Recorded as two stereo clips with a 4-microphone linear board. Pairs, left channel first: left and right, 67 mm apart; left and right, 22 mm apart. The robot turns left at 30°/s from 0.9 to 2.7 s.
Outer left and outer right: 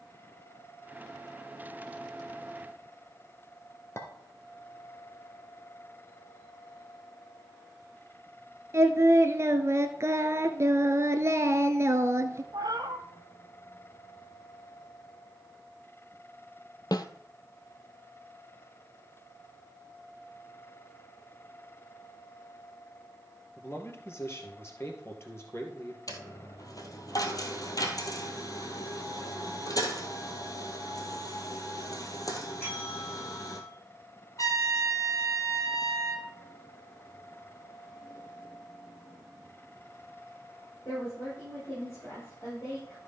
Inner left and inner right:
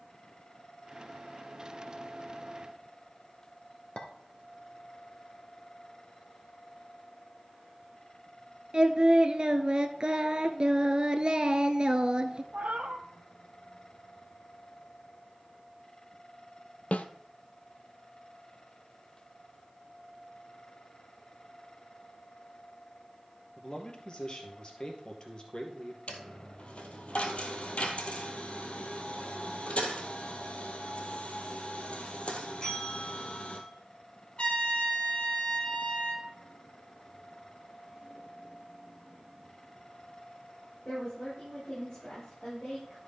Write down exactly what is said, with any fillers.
The beloved physician was faithful to his great leader. There was lurking within his breast a vague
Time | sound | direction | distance
4.0 | a clink | 40° left (ahead or behind) | 1.3 m
8.7 | singing | 40° right (ahead or behind) | 0.9 m
12.5 | a cat meowing | 60° right (ahead or behind) | 1.0 m
16.9 | a snare drum | 65° left (ahead or behind) | 0.7 m
23.6 | a man speaking | 35° left (ahead or behind) | 2.5 m
26.1 | a dropped coin | 55° left (ahead or behind) | 1.7 m
32.6 | a bell | 25° left (ahead or behind) | 6.5 m
34.4 | a trumpet | 50° left (ahead or behind) | 2.5 m
40.9 | a woman speaking | 40° left (ahead or behind) | 6.5 m